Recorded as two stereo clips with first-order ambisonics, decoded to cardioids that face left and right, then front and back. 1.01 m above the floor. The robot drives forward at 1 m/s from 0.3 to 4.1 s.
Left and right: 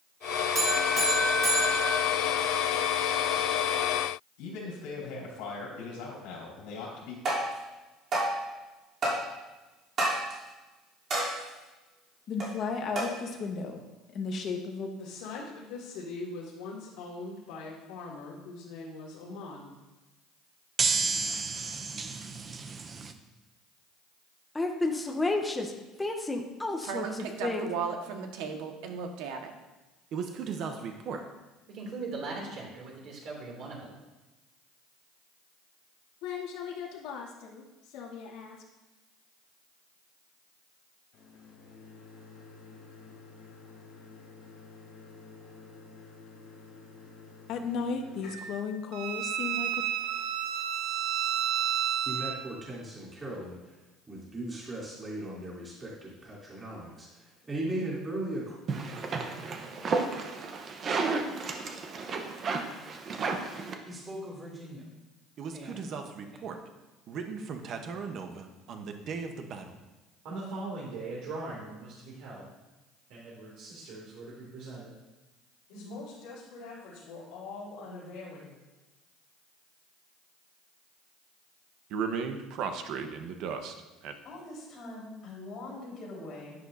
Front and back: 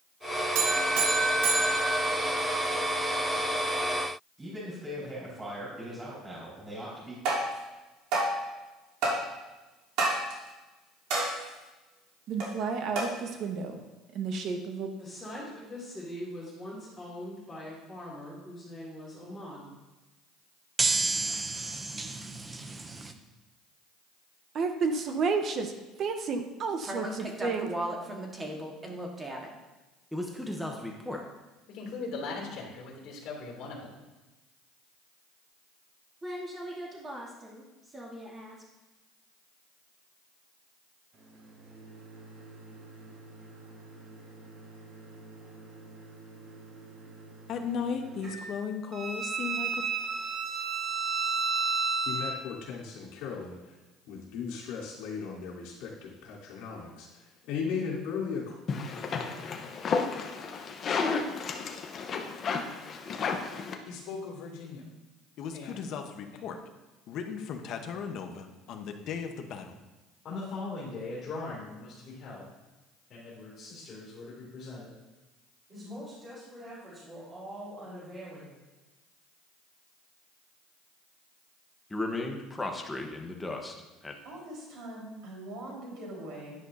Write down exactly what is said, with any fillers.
Even if they have had a fire, it is out now, and they ought to be. Then fly out of this window in the shape of a... The site of this city was once owned by a farmer whose name was Oman. I have been so anxious, fancying all sorts Carlos of things. Carlos picked up the wallet from the table and looked at it. It was Kutuzov's report. We concluded the last chapter with the discovery of one of them. When shall we go to Boston? Sylvia asked. At night, these glowing coals seem like a... He met Hortense and Carolyn with due stress laid on their respective patronymics, and he made an early acquaintance. He spoke of Virginia. It was Kutuzov's report, written from Tataranova on the day of the battle. On the following day, a drawing room was to be held, and Edward's sisters were to be presented. His most desperate efforts were all unavailing. He remained prostrate in the dust. And all this time, I longed to get away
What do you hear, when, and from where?
0.6 s a buzzer: 155° right, 5 m; by 2.0 s 160° right, 6.5 m
4.4 s a man speaking: 100° left, 5 m
7.2 s tapping: 150° right, 3 m
12.3 s a woman speaking: 140° left, 1.3 m
15.0 s a woman speaking: 85° left, 2.5 m
20.8 s a chime: 120° right, 0.5 m
24.6 s a woman speaking: 170° left, 0.7 m
26.8 s a woman speaking: 100° right, 1.5 m
30.1 s a man speaking: 90° right, 0.7 m
31.7 s a man speaking: 40° right, 3 m
36.2 s a woman speaking: 105° left, 2.5 m
41.1 s a microwave: 135° left, 4 m
47.5 s a woman speaking: 50° left, 0.9 m
48.9 s a violin: 115° right, 0.5 m
52.0 s a man speaking: 15° right, 3.5 m
58.7 s a zipper: 45° right, 0.8 m
63.9 s a man speaking: 20° right, 3 m
65.4 s a man speaking: 40° right, 0.9 m
70.2 s a man speaking: 60° right, 2.5 m
75.7 s a woman speaking: 110° left, 4 m
81.9 s a man speaking: 80° right, 1.0 m
84.2 s a woman speaking: 145° left, 4.5 m